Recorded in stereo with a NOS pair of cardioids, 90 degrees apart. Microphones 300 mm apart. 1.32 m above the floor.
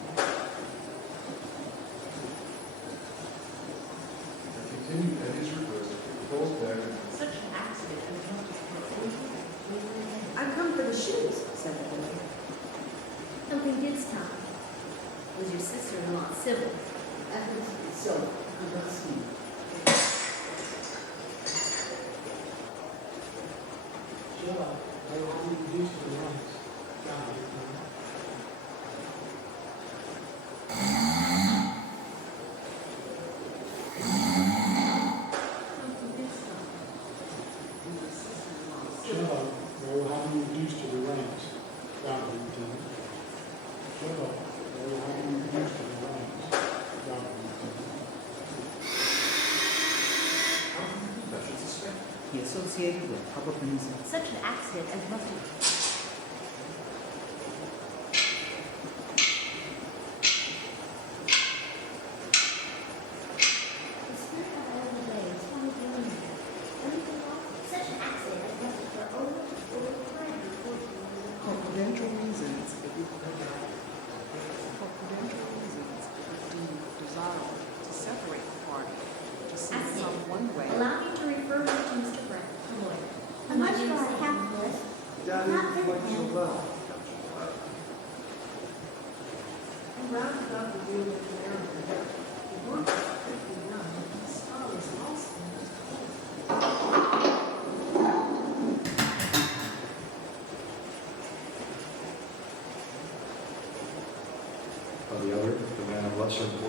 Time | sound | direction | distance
4.5 | a man speaking | 10° right | 1.6 m
7.1 | a woman speaking | 45° right | 1.2 m
10.4 | a woman speaking | 10° left | 0.9 m
13.5 | a woman speaking | 30° left | 0.8 m
17.2 | a man speaking | 65° right | 1.5 m
19.9 | breaking glass | 5° left | 1.5 m
24.3 | a man speaking | 60° right | 1.0 m
30.7 | snoring | 35° right | 0.5 m
35.8 | a woman speaking | 15° left | 1.1 m
39.0 | a man speaking | 20° right | 1.1 m
43.9 | a man speaking | 10° left | 0.6 m
48.8 | a blender | 15° right | 0.7 m
50.7 | a man speaking | 10° left | 1.5 m
52.3 | a man speaking | 5° left | 0.6 m
54.0 | a woman speaking | 5° left | 0.5 m
55.6 | tearing paper | 25° right | 2.0 m
58.1 | ticking | 30° left | 1.3 m
64.1 | a woman speaking | 50° left | 0.6 m
67.6 | a woman speaking | 25° right | 0.9 m
70.0 | a woman speaking | 35° left | 1.3 m
71.5 | a woman speaking | 35° left | 0.6 m
73.2 | a man speaking | 40° left | 1.8 m
74.8 | a woman speaking | 65° right | 0.5 m
79.7 | a woman speaking | 50° right | 0.9 m
83.5 | a woman speaking | 60° right | 0.8 m
85.2 | a man speaking | 10° left | 0.6 m
90.0 | a woman speaking | 10° left | 1.0 m
96.5 | a sliding door | 35° right | 0.9 m
98.8 | a zipper | 20° right | 1.1 m
105.1 | a man speaking | 5° left | 1.0 m